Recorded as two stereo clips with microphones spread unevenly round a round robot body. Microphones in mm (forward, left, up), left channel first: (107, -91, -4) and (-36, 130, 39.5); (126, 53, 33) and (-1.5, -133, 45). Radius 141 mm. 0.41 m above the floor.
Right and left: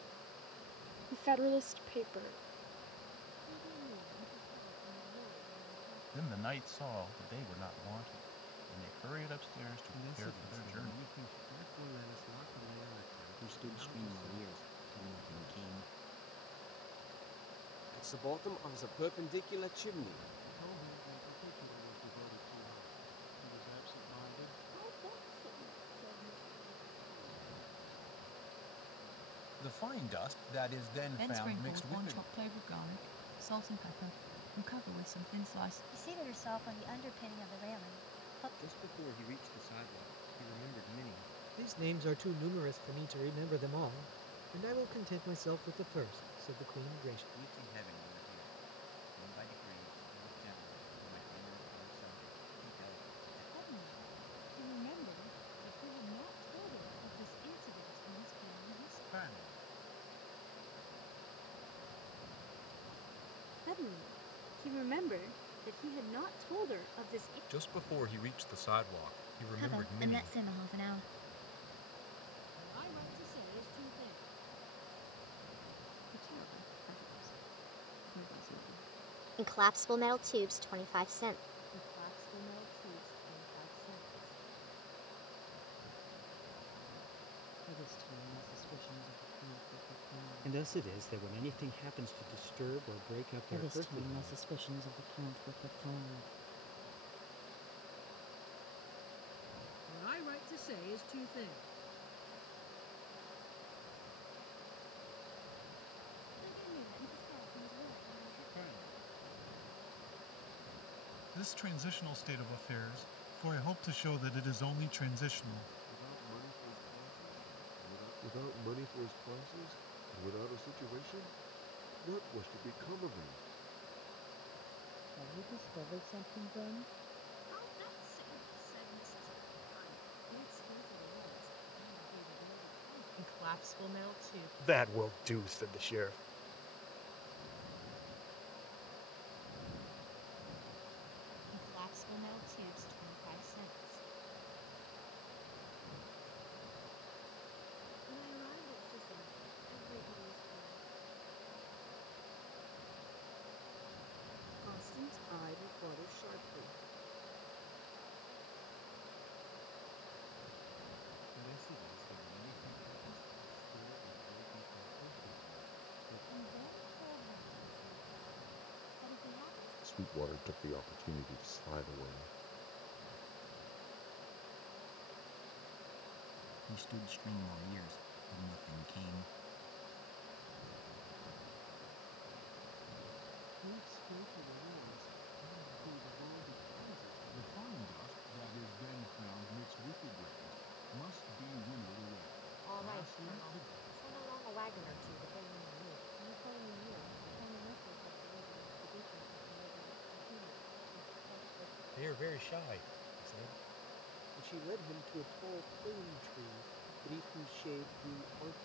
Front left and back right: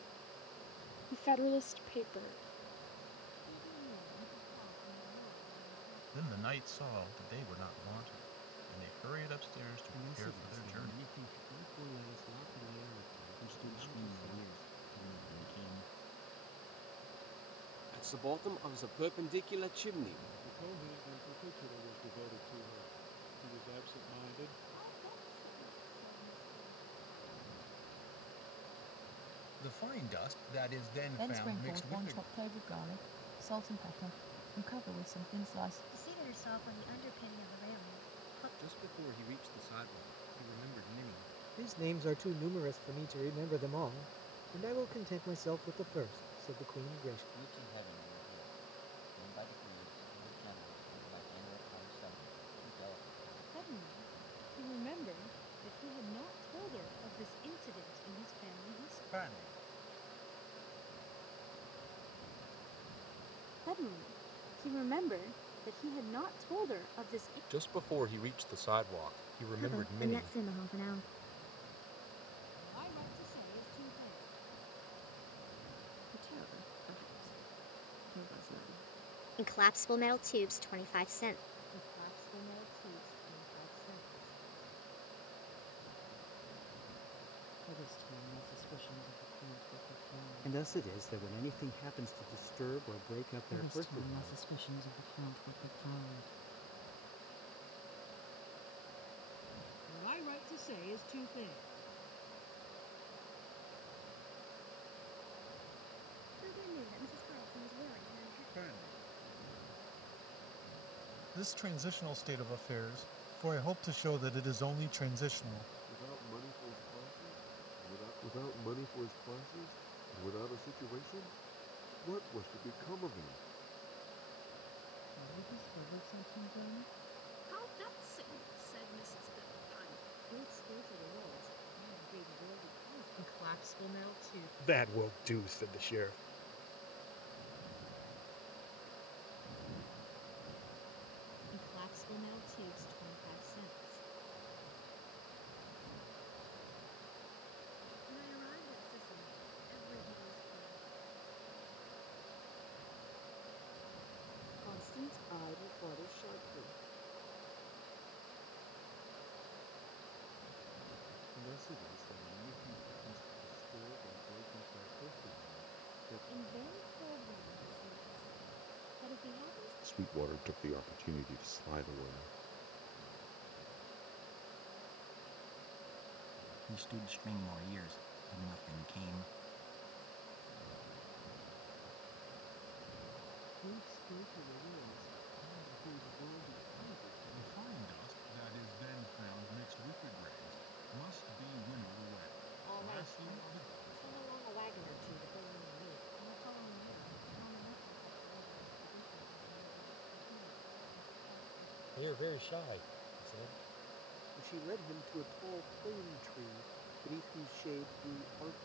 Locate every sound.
1.1 s a woman speaking: 65° left
3.5 s a woman speaking: 75° left
6.1 s a man speaking: 145° right
9.9 s a man speaking: 100° right
11.5 s a man speaking: 170° left
13.4 s a man speaking: 35° left
17.9 s a man speaking: 85° right
20.4 s a man speaking: 70° right
24.7 s a woman speaking: 55° left
29.6 s a man speaking: 15° left
31.2 s a woman speaking: 160° left
35.9 s a woman speaking: 30° left
38.6 s a man speaking: 115° right
41.6 s a man speaking: 160° left
47.3 s a man speaking: 10° right
53.5 s a woman speaking: 35° right
59.1 s a man speaking: 35° right
63.7 s a woman speaking: 170° left
67.5 s a man speaking: 55° right
69.6 s a woman speaking: 135° left
72.6 s a woman speaking: 85° left
76.1 s a woman speaking: 95° right
79.4 s a woman speaking: 45° left
81.7 s a woman speaking: 5° left
87.7 s a woman speaking: straight ahead
90.4 s a man speaking: 100° left
93.5 s a woman speaking: 60° left
99.9 s a woman speaking: straight ahead
106.4 s a woman speaking: 85° right
108.5 s a man speaking: 85° right
111.3 s a man speaking: 50° right
115.9 s a man speaking: 30° right
118.2 s a man speaking: 115° left
125.2 s a woman speaking: 40° left
127.5 s a woman speaking: 35° right
130.3 s a woman speaking: 75° right
133.2 s a woman speaking: 85° left
134.6 s a man speaking: 25° left
141.5 s a woman speaking: 100° left
148.1 s a woman speaking: 15° left
154.6 s a woman speaking: 100° left
161.3 s a man speaking: 50° right
166.3 s a woman speaking: 65° right
169.8 s a man speaking: 105° right
176.7 s a man speaking: 40° right
183.6 s a woman speaking: 100° left
187.3 s a man speaking: 135° right
192.7 s a woman speaking: 10° left
196.2 s a woman speaking: 60° left
202.0 s a man speaking: 10° right
204.4 s a man speaking: 175° left